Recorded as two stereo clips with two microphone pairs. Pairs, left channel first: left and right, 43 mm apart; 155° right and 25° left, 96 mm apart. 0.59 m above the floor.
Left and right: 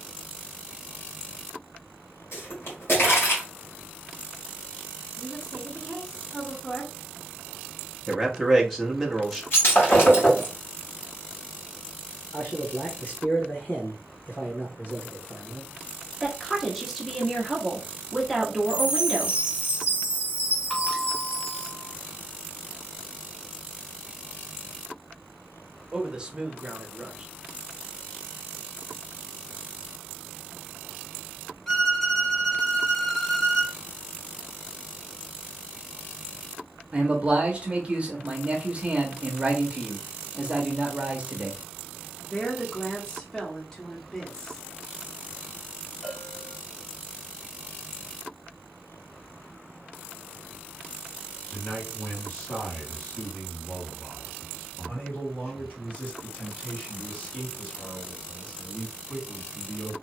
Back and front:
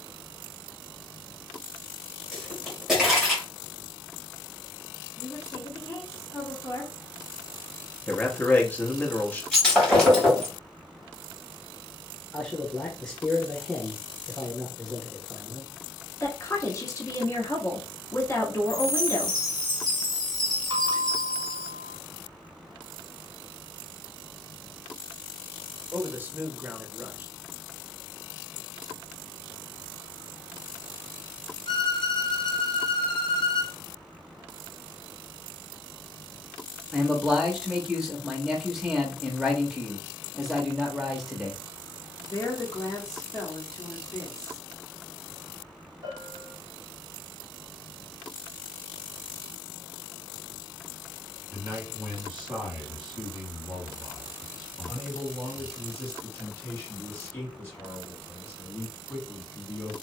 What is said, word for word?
You wrap their eggs in the minerals. I should have lacked the spirit of a hen if I had not presented it finally. That cottage used to be a mere hovel, without door or window. Over the smooth ground it rushed. I am obliged to make use of my nephew's hand in writing to you, as I do not rise today. There the glance fell into an abyss. The night wind sighed a soothing lullaby. Unable longer to resist the temptation to escape this horrible place, I leaped quickly through the oak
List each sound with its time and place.
2.3 s a pop: 110° left, 1.6 m
5.2 s a woman speaking: 145° left, 1.3 m
8.1 s a man speaking: 175° left, 0.8 m
9.5 s breaking glass: 120° left, 2 m
12.3 s a man speaking: 125° left, 1.4 m
16.2 s a woman speaking: 175° right, 1.0 m
18.6 s a chime: 120° left, 1.3 m
20.7 s a bell: 5° left, 0.9 m
25.9 s a man speaking: 35° right, 0.7 m
31.7 s a violin: 175° left, 0.7 m
36.9 s a man speaking: 60° right, 0.8 m
42.3 s a woman speaking: 165° left, 1.1 m
46.0 s a bell: 30° left, 1.5 m
51.5 s a man speaking: 105° left, 2 m
54.9 s a man speaking: 140° left, 1.7 m